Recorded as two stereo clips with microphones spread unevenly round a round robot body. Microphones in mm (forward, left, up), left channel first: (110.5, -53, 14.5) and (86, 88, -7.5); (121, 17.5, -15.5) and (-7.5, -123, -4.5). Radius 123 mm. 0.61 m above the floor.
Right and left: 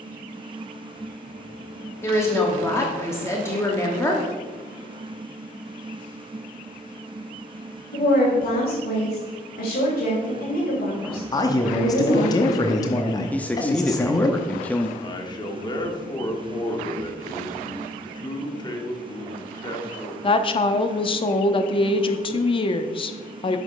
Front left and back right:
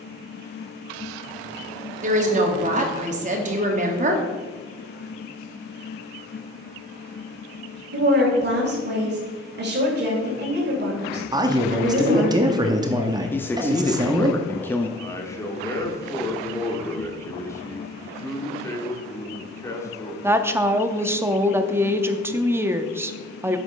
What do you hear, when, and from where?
2.0 s a woman speaking: 155° right, 1.1 m
7.9 s a woman speaking: 110° right, 2.5 m
11.3 s a man speaking: 105° right, 0.7 m
13.3 s a man speaking: 5° left, 0.5 m
15.0 s a man speaking: 20° right, 1.7 m
20.2 s a woman speaking: 60° right, 0.6 m